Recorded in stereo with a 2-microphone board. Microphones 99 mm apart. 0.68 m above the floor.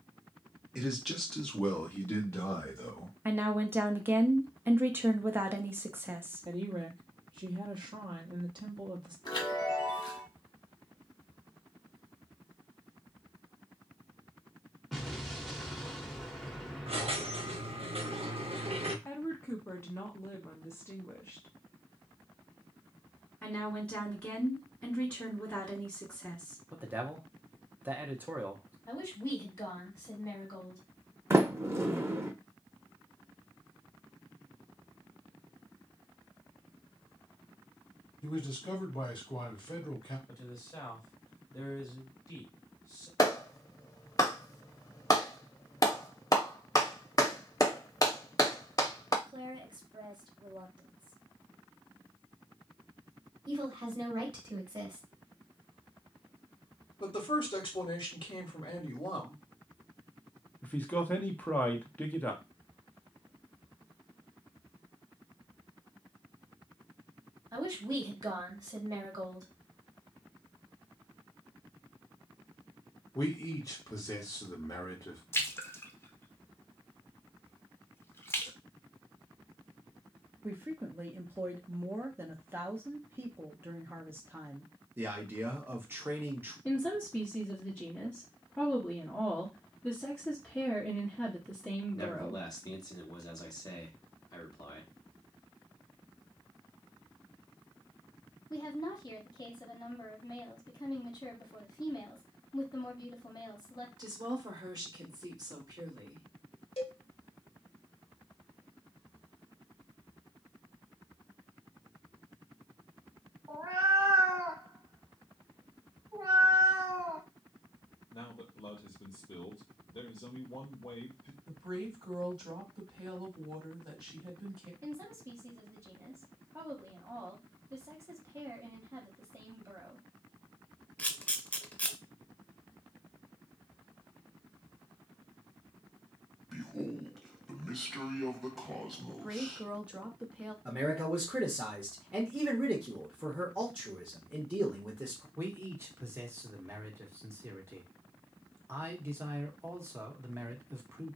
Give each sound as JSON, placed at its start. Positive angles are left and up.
{"t": 0.8, "sound": "a man speaking", "side_deg": -10, "distance_m": 1.1}
{"t": 3.2, "sound": "a woman speaking", "side_deg": -20, "distance_m": 0.6}
{"t": 6.5, "sound": "a woman speaking", "side_deg": -50, "distance_m": 0.9}
{"t": 9.2, "sound": "a chime", "side_deg": 50, "distance_m": 1.1}
{"t": 14.9, "sound": "an explosion", "side_deg": 0, "distance_m": 0.7}
{"t": 16.9, "sound": "a squeak", "side_deg": -75, "distance_m": 0.5}
{"t": 19.1, "sound": "a woman speaking", "side_deg": 25, "distance_m": 0.7}
{"t": 23.4, "sound": "a woman speaking", "side_deg": 20, "distance_m": 1.4}
{"t": 26.7, "sound": "a man speaking", "side_deg": -20, "distance_m": 0.5}
{"t": 28.9, "sound": "a woman speaking", "side_deg": 35, "distance_m": 1.6}
{"t": 31.3, "sound": "a sliding door", "side_deg": -25, "distance_m": 0.5}
{"t": 38.2, "sound": "a man speaking", "side_deg": 55, "distance_m": 1.4}
{"t": 40.3, "sound": "a man speaking", "side_deg": 35, "distance_m": 1.5}
{"t": 43.2, "sound": "a clap", "side_deg": 35, "distance_m": 0.7}
{"t": 49.2, "sound": "a woman speaking", "side_deg": -50, "distance_m": 0.9}
{"t": 53.5, "sound": "a woman speaking", "side_deg": -50, "distance_m": 1.6}
{"t": 57.0, "sound": "a woman speaking", "side_deg": 60, "distance_m": 1.1}
{"t": 60.6, "sound": "a man speaking", "side_deg": 15, "distance_m": 0.7}
{"t": 67.5, "sound": "a woman speaking", "side_deg": -40, "distance_m": 1.4}
{"t": 73.2, "sound": "a man speaking", "side_deg": 35, "distance_m": 0.8}
{"t": 75.3, "sound": "a splash", "side_deg": 25, "distance_m": 0.5}
{"t": 80.4, "sound": "a woman speaking", "side_deg": -25, "distance_m": 0.6}
{"t": 85.0, "sound": "a man speaking", "side_deg": -20, "distance_m": 0.9}
{"t": 86.7, "sound": "a woman speaking", "side_deg": 15, "distance_m": 1.0}
{"t": 91.9, "sound": "a man speaking", "side_deg": 40, "distance_m": 1.0}
{"t": 98.5, "sound": "a woman speaking", "side_deg": 45, "distance_m": 1.2}
{"t": 104.0, "sound": "a woman speaking", "side_deg": -40, "distance_m": 1.3}
{"t": 106.8, "sound": "a cowbell", "side_deg": 70, "distance_m": 1.0}
{"t": 113.5, "sound": "a cat meowing", "side_deg": -40, "distance_m": 1.0}
{"t": 118.1, "sound": "a man speaking", "side_deg": 50, "distance_m": 0.8}
{"t": 121.5, "sound": "a woman speaking", "side_deg": -55, "distance_m": 1.4}
{"t": 124.8, "sound": "a woman speaking", "side_deg": -30, "distance_m": 1.1}
{"t": 131.0, "sound": "a camera shutter", "side_deg": 15, "distance_m": 0.5}
{"t": 136.5, "sound": "a man speaking", "side_deg": 0, "distance_m": 1.0}
{"t": 139.1, "sound": "a woman speaking", "side_deg": -10, "distance_m": 0.6}
{"t": 140.7, "sound": "a man speaking", "side_deg": -15, "distance_m": 0.9}
{"t": 145.4, "sound": "a man speaking", "side_deg": -25, "distance_m": 0.9}